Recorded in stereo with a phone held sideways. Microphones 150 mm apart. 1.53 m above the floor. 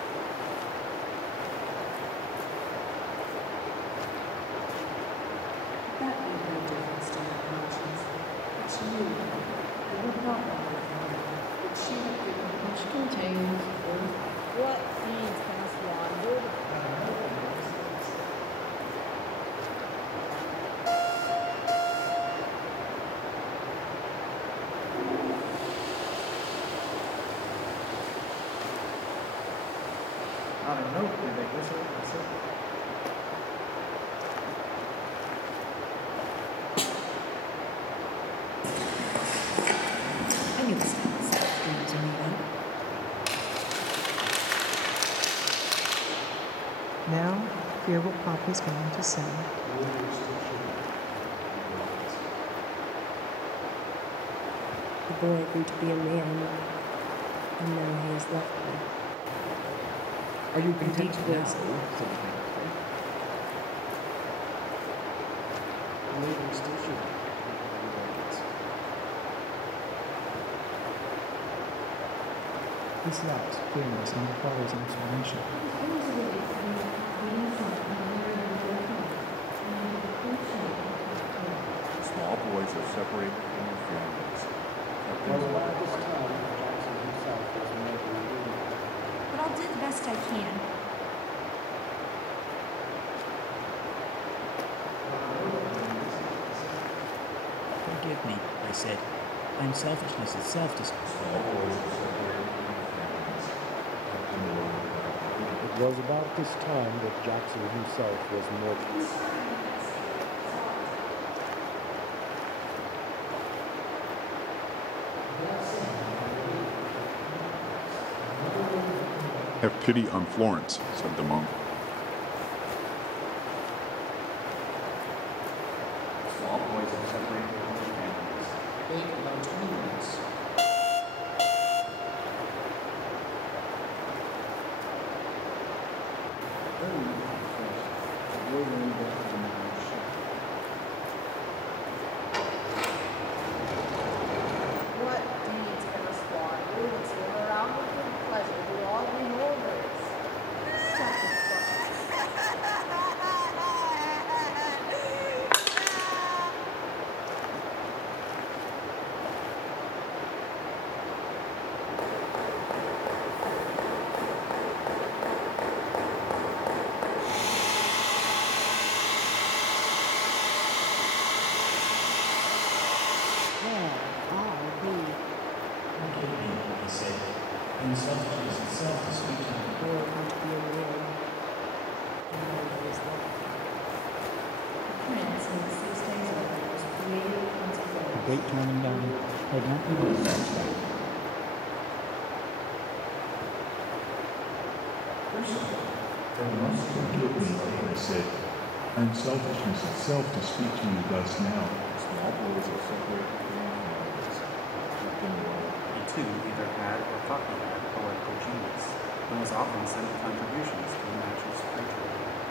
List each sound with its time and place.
5.9 s a woman speaking: 20° left (ahead or behind), 3 m
12.6 s a woman speaking: 65° right (ahead or behind), 2.5 m
14.5 s a woman speaking: 40° left (ahead or behind), 0.8 m
16.7 s a man speaking: 75° left (ahead or behind), 8 m
20.9 s an alarm: 25° left (ahead or behind), 3.5 m
24.8 s a toilet flushing: 45° right (ahead or behind), 4 m
30.6 s a man speaking: 15° right (ahead or behind), 2.0 m
36.8 s a snare drum: 40° left (ahead or behind), 1.4 m
38.6 s footsteps: 65° right (ahead or behind), 5.5 m; by 41.6 s 50° right (ahead or behind), 3.5 m
40.6 s a woman speaking: 65° left (ahead or behind), 1.5 m
43.3 s crumpling: centre (ahead or behind), 3.5 m
45.0 s a pop: 25° right (ahead or behind), 3.5 m
47.1 s a woman speaking: 20° right (ahead or behind), 0.7 m
49.6 s a man speaking: 60° left (ahead or behind), 4.5 m
55.1 s a woman speaking: 60° right (ahead or behind), 1.0 m
60.5 s a man speaking: 85° right, 1.5 m
66.1 s a man speaking: 75° right (ahead or behind), 1.8 m
73.0 s a man speaking: 60° right (ahead or behind), 1.2 m
75.5 s a woman speaking: 55° right (ahead or behind), 2.5 m
82.0 s a man speaking: 15° right (ahead or behind), 1.6 m
85.1 s a man speaking: 40° right (ahead or behind), 3.5 m
89.3 s a woman speaking: 5° right (ahead or behind), 1.7 m
95.0 s a man speaking: 50° left (ahead or behind), 7.5 m
97.9 s a man speaking: 70° left (ahead or behind), 0.9 m
101.0 s a man speaking: 60° left (ahead or behind), 6.5 m
105.6 s a man speaking: 65° right (ahead or behind), 0.8 m
108.9 s a woman speaking: 40° right (ahead or behind), 8.5 m
115.3 s a man speaking: 85° left, 4.5 m
119.6 s a man speaking: centre (ahead or behind), 0.5 m
126.2 s a man speaking: 10° left (ahead or behind), 4 m
128.9 s a man speaking: 35° left (ahead or behind), 2.5 m
130.6 s an alarm: 45° left (ahead or behind), 0.8 m
136.8 s a man speaking: 40° left (ahead or behind), 2 m
142.3 s a sliding door: centre (ahead or behind), 3 m
144.9 s a woman speaking: 20° left (ahead or behind), 2.5 m
150.6 s crying: 20° right (ahead or behind), 0.5 m
155.5 s crushing: 15° left (ahead or behind), 1.3 m
162.0 s dripping: 30° left (ahead or behind), 6 m
167.2 s a hair dryer: 45° left (ahead or behind), 2.5 m
173.6 s a woman speaking: 55° right (ahead or behind), 0.8 m
176.0 s a man speaking: 65° left (ahead or behind), 7.5 m
179.7 s a woman speaking: 50° right (ahead or behind), 1.5 m
184.9 s a woman speaking: 70° right (ahead or behind), 3.5 m
188.1 s a man speaking: 45° right (ahead or behind), 0.8 m
189.6 s a drawer: 10° right (ahead or behind), 3.5 m
195.3 s a man speaking: 15° right (ahead or behind), 7.5 m
196.9 s a man speaking: 5° left (ahead or behind), 1.4 m
201.9 s a man speaking: 85° right, 2 m
205.9 s a man speaking: 15° left (ahead or behind), 2 m